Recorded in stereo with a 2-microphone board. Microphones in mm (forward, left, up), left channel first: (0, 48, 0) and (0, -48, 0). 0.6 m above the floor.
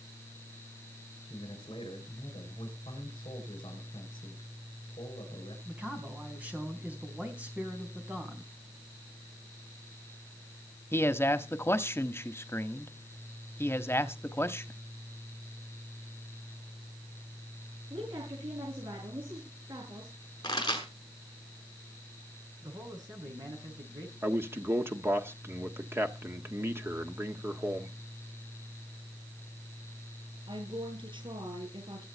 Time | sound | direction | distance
1.2 | a man speaking | 55° left (ahead or behind) | 7.5 m
5.7 | a man speaking | 15° right (ahead or behind) | 4 m
10.9 | a man speaking | 25° left (ahead or behind) | 1.2 m
17.9 | a woman speaking | 80° right | 6.5 m
20.4 | a pop | 45° left (ahead or behind) | 7 m
22.6 | a man speaking | 45° right (ahead or behind) | 6 m
24.2 | a man speaking | 25° right (ahead or behind) | 1.5 m
30.5 | a woman speaking | 60° right (ahead or behind) | 7.5 m